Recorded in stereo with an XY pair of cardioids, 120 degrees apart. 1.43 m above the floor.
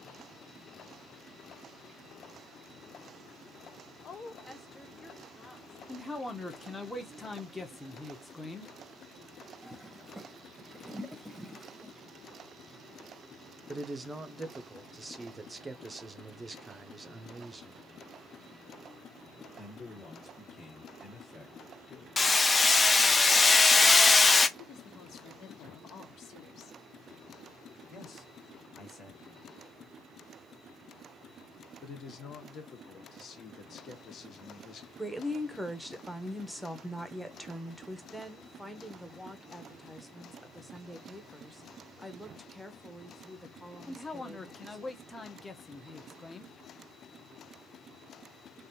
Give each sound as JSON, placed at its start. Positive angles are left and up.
{"t": 4.0, "sound": "a woman speaking", "azimuth_deg": 50, "distance_m": 0.5}
{"t": 5.9, "sound": "a man speaking", "azimuth_deg": 10, "distance_m": 0.9}
{"t": 9.6, "sound": "a toilet flushing", "azimuth_deg": -15, "distance_m": 0.9}
{"t": 13.7, "sound": "a man speaking", "azimuth_deg": -20, "distance_m": 0.7}
{"t": 19.6, "sound": "a man speaking", "azimuth_deg": 35, "distance_m": 1.3}
{"t": 22.2, "sound": "hammering", "azimuth_deg": 20, "distance_m": 0.5}
{"t": 24.6, "sound": "a woman speaking", "azimuth_deg": 65, "distance_m": 1.4}
{"t": 27.9, "sound": "a man speaking", "azimuth_deg": 45, "distance_m": 1.6}
{"t": 31.8, "sound": "a man speaking", "azimuth_deg": 50, "distance_m": 1.3}
{"t": 35.0, "sound": "a woman speaking", "azimuth_deg": -5, "distance_m": 0.9}
{"t": 38.1, "sound": "a woman speaking", "azimuth_deg": 0, "distance_m": 0.9}
{"t": 43.9, "sound": "a man speaking", "azimuth_deg": 15, "distance_m": 0.8}